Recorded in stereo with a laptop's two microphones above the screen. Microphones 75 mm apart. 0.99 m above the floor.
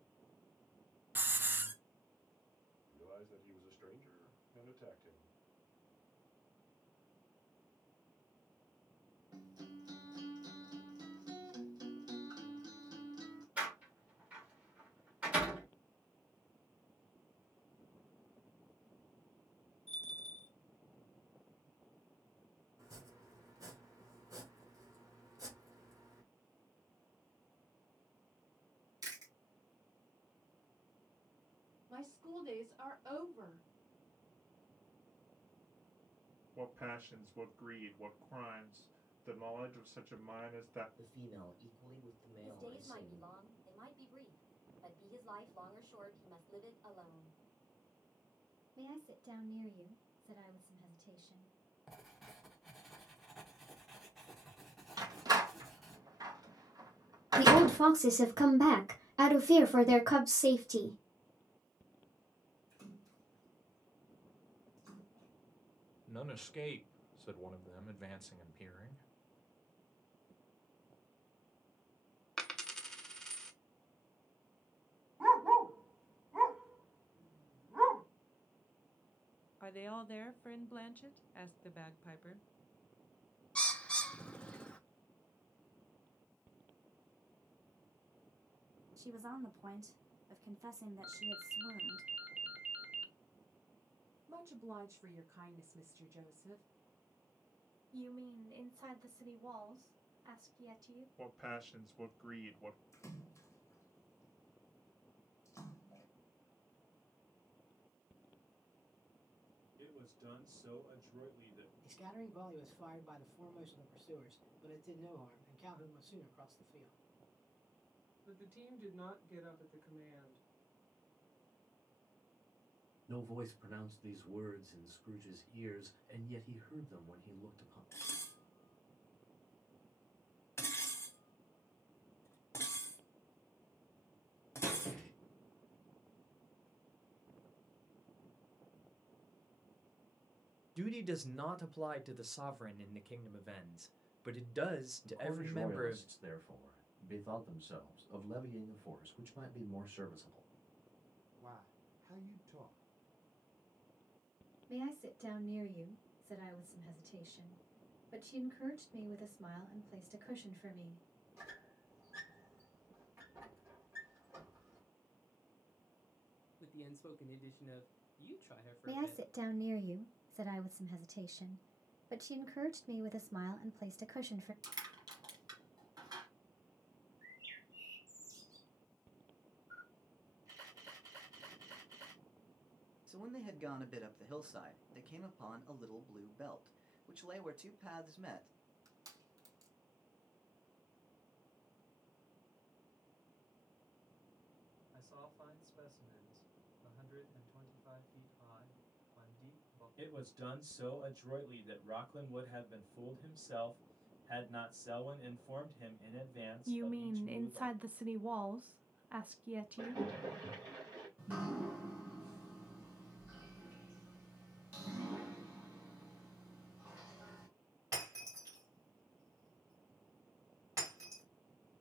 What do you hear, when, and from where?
1.1 s a hiss: 30° right (ahead or behind), 0.6 m
2.9 s a man speaking: 70° right (ahead or behind), 3 m
9.3 s a guitar: 80° right, 1.2 m
13.6 s a door slam: 20° right (ahead or behind), 1.4 m
19.9 s a bell: 10° left (ahead or behind), 0.9 m
22.8 s chopping: 60° right (ahead or behind), 1.5 m
29.0 s chewing: 60° right (ahead or behind), 2.5 m
31.9 s a woman speaking: 65° right (ahead or behind), 3 m
36.6 s a man speaking: 25° right (ahead or behind), 1.4 m
41.0 s a man speaking: 75° right (ahead or behind), 3 m
42.4 s a woman speaking: 75° right (ahead or behind), 3 m
48.8 s a woman speaking: 80° right, 1.4 m
51.9 s writing: centre (ahead or behind), 0.9 m
55.0 s a door slam: 65° right (ahead or behind), 0.9 m
57.4 s a woman speaking: 60° right (ahead or behind), 1.8 m
62.7 s a splash: 60° right (ahead or behind), 2.5 m
66.1 s a man speaking: 5° left (ahead or behind), 1.1 m
72.4 s a dropped coin: 10° left (ahead or behind), 0.8 m
75.2 s a dog barking: 15° right (ahead or behind), 1.6 m
79.6 s a woman speaking: 25° left (ahead or behind), 0.5 m
83.5 s a bird: 15° left (ahead or behind), 0.7 m
89.0 s a woman speaking: 55° right (ahead or behind), 1.3 m
91.0 s a ringtone: 15° right (ahead or behind), 0.8 m
94.3 s a woman speaking: 40° right (ahead or behind), 0.8 m
97.9 s a woman speaking: 75° right (ahead or behind), 2 m
101.2 s a man speaking: 5° right (ahead or behind), 1.4 m
102.9 s a splash: 45° left (ahead or behind), 0.9 m
109.8 s a man speaking: 65° right (ahead or behind), 1.6 m
111.8 s a man speaking: 10° right (ahead or behind), 1.7 m
118.2 s a woman speaking: 30° right (ahead or behind), 1.8 m
123.1 s a man speaking: 55° right (ahead or behind), 1.6 m
127.9 s dishes clattering: 40° left (ahead or behind), 0.7 m
134.6 s a squeak: 10° left (ahead or behind), 1.1 m
140.8 s a man speaking: 5° right (ahead or behind), 0.6 m
145.0 s a man speaking: 30° right (ahead or behind), 1.8 m
151.4 s a man speaking: 45° right (ahead or behind), 0.8 m
154.7 s a woman speaking: 35° right (ahead or behind), 2 m
161.4 s a squeak: 40° right (ahead or behind), 2 m
166.6 s a man speaking: 35° left (ahead or behind), 0.6 m
168.9 s a woman speaking: 55° right (ahead or behind), 0.7 m
174.6 s crushing: 70° right (ahead or behind), 2.5 m
177.2 s a bird: 55° right (ahead or behind), 1.5 m
179.7 s a camera shutter: 60° right (ahead or behind), 3 m
183.1 s a man speaking: 15° right (ahead or behind), 0.8 m
188.8 s crushing: 60° right (ahead or behind), 1.8 m
194.9 s a man speaking: 70° right (ahead or behind), 3 m
200.0 s a man speaking: 65° right (ahead or behind), 3 m
206.7 s a woman speaking: 20° right (ahead or behind), 0.6 m
209.8 s a splash: 65° right (ahead or behind), 2 m
211.2 s dripping: 25° right (ahead or behind), 1.7 m
217.9 s breaking glass: 50° right (ahead or behind), 2.5 m